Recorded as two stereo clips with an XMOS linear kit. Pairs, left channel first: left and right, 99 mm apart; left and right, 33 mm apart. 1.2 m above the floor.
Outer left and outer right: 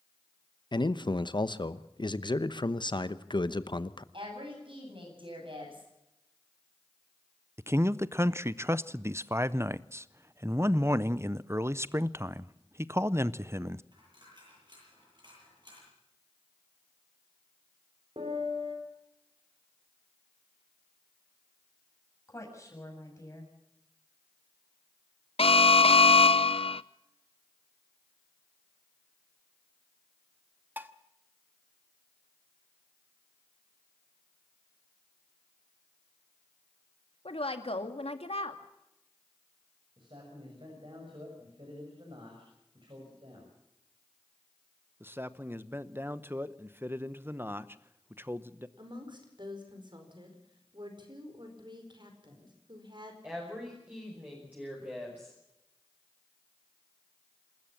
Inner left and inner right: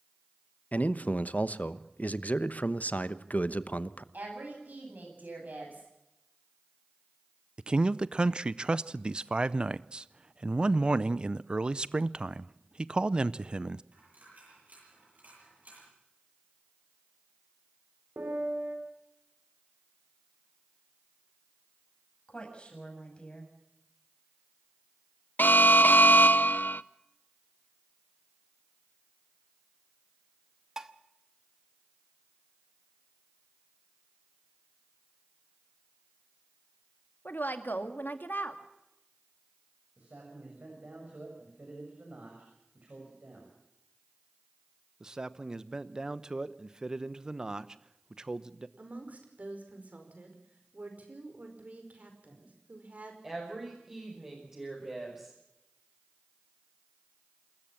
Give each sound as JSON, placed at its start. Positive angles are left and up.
{"t": 0.7, "sound": "a man speaking", "side_deg": 50, "distance_m": 0.9}
{"t": 4.1, "sound": "a woman speaking", "side_deg": -60, "distance_m": 9.0}
{"t": 7.6, "sound": "a man speaking", "side_deg": -25, "distance_m": 0.5}
{"t": 13.9, "sound": "a dropped coin", "side_deg": -50, "distance_m": 10.0}
{"t": 18.2, "sound": "a piano", "side_deg": -65, "distance_m": 4.5}
{"t": 22.3, "sound": "a woman speaking", "side_deg": 30, "distance_m": 7.0}
{"t": 25.4, "sound": "an alarm", "side_deg": 70, "distance_m": 0.6}
{"t": 30.8, "sound": "dishes clattering", "side_deg": -20, "distance_m": 1.1}
{"t": 37.2, "sound": "a woman speaking", "side_deg": 75, "distance_m": 2.0}
{"t": 40.0, "sound": "a man speaking", "side_deg": -55, "distance_m": 6.5}
{"t": 45.0, "sound": "a man speaking", "side_deg": -20, "distance_m": 0.9}
{"t": 48.8, "sound": "a woman speaking", "side_deg": -50, "distance_m": 5.0}
{"t": 53.2, "sound": "a woman speaking", "side_deg": -15, "distance_m": 5.5}